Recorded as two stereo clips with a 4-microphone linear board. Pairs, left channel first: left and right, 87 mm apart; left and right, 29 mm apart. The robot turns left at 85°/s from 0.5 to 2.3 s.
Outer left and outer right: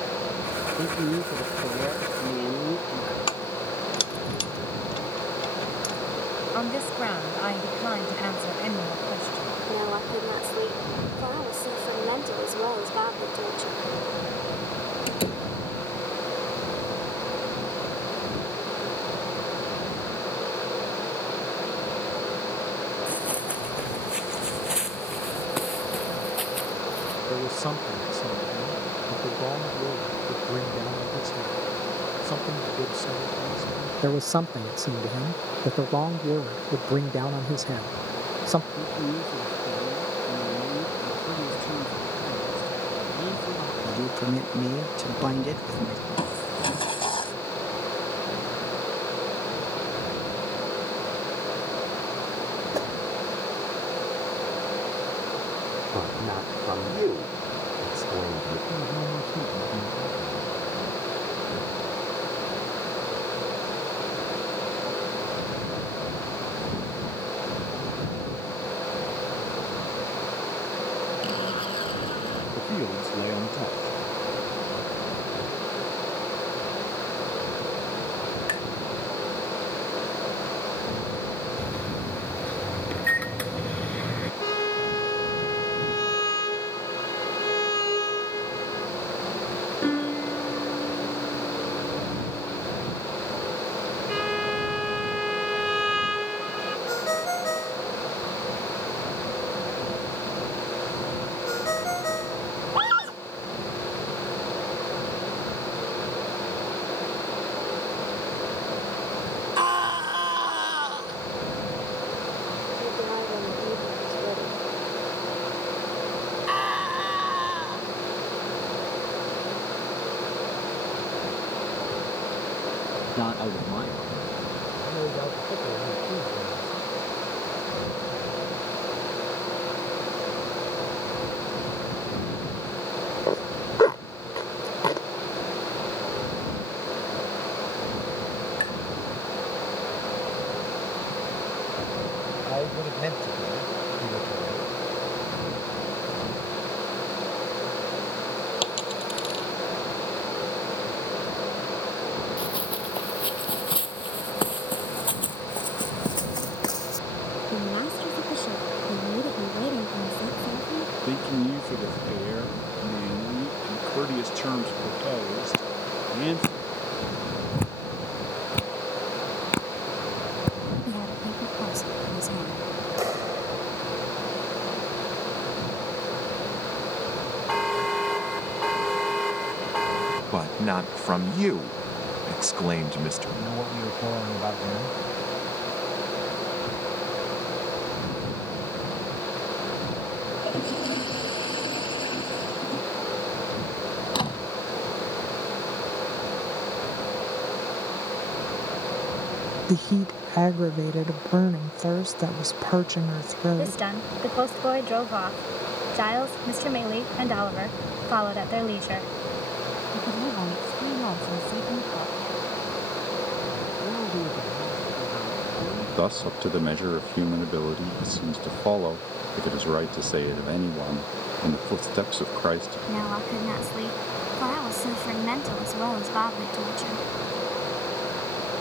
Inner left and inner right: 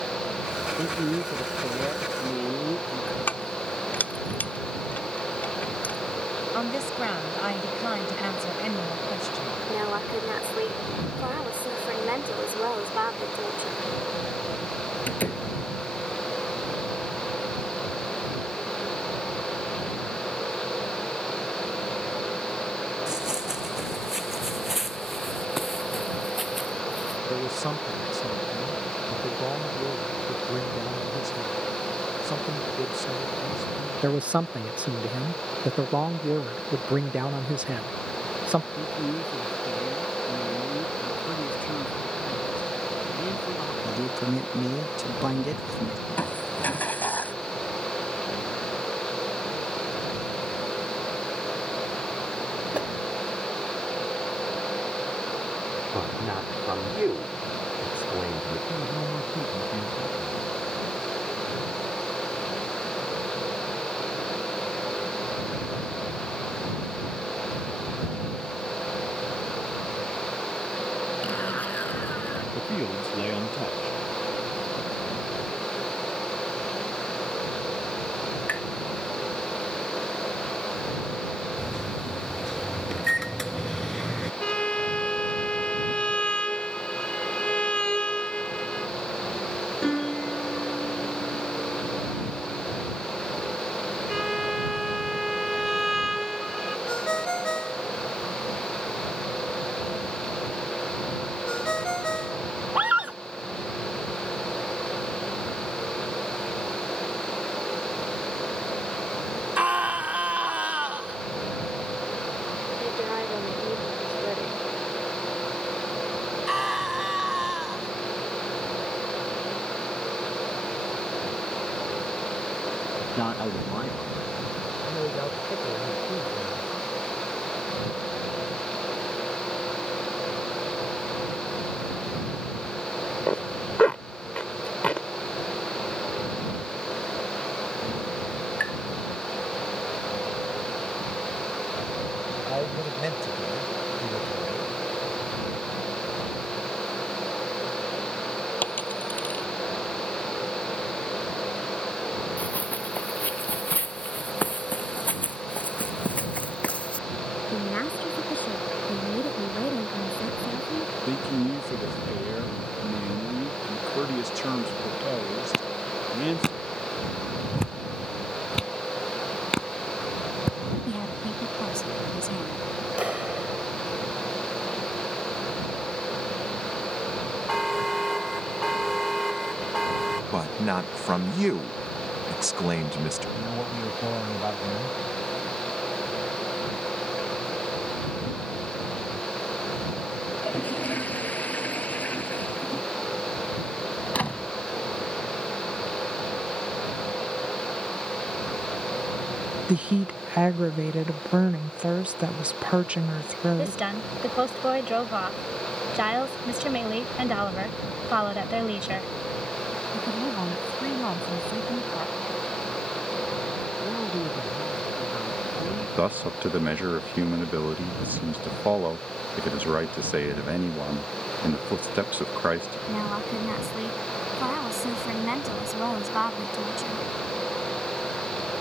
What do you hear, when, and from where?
0.8 s a man speaking: 60° right; by 3.2 s 170° left
3.3 s keys jangling: 90° left
6.5 s a woman speaking: 20° left (ahead or behind)
9.7 s a woman speaking: 65° right (ahead or behind)
15.1 s a door slam: 85° left
23.1 s running footsteps: 20° right (ahead or behind); by 27.2 s 5° left (ahead or behind)
27.3 s a man speaking: 5° left (ahead or behind)
34.0 s a man speaking: 45° right (ahead or behind)
38.8 s a man speaking: 65° left (ahead or behind)
43.8 s a man speaking: centre (ahead or behind)
46.1 s crushing: 85° left
52.7 s a whoosh: 40° right (ahead or behind)
55.9 s a man speaking: 50° right (ahead or behind)
58.7 s a man speaking: 60° left (ahead or behind)
71.2 s a zipper: 90° left
72.5 s a man speaking: 35° left (ahead or behind)
78.5 s tapping: 70° left (ahead or behind)
81.6 s a microwave: 15° left (ahead or behind)
84.4 s a violin: 45° left (ahead or behind)
89.8 s a piano: 25° left (ahead or behind)
94.1 s a violin: 5° right (ahead or behind)
96.9 s a ringtone: 35° left (ahead or behind)
102.8 s a scream: 65° right (ahead or behind)
109.6 s a scream: 55° right (ahead or behind)
112.8 s a woman speaking: 65° right (ahead or behind)
116.5 s a scream: 15° right (ahead or behind)
123.2 s a man speaking: 60° left (ahead or behind)
124.8 s a man speaking: 80° left
133.3 s a zipper: 50° left (ahead or behind)
138.6 s tapping: 70° left (ahead or behind)
142.4 s a man speaking: 15° left (ahead or behind)
148.6 s a dropped coin: 85° left
152.4 s running footsteps: 75° left (ahead or behind); by 157.1 s 45° left (ahead or behind)
157.5 s a woman speaking: 70° left (ahead or behind)
161.1 s a man speaking: 5° right (ahead or behind)
165.5 s a clap: 25° left (ahead or behind)
170.9 s a woman speaking: 40° left (ahead or behind)
173.0 s a clap: 40° right (ahead or behind)
177.5 s a buzzer: centre (ahead or behind)
180.3 s a man speaking: 10° right (ahead or behind)
183.3 s a man speaking: 10° right (ahead or behind)
190.3 s a toilet flushing: 70° left (ahead or behind)
194.1 s a door slam: 65° left (ahead or behind)
199.7 s a woman speaking: 45° right (ahead or behind)
203.6 s a woman speaking: 30° right (ahead or behind)
209.9 s a woman speaking: 75° left (ahead or behind)
213.8 s a man speaking: 35° left (ahead or behind)
216.0 s a man speaking: 65° right (ahead or behind)
222.9 s a woman speaking: centre (ahead or behind)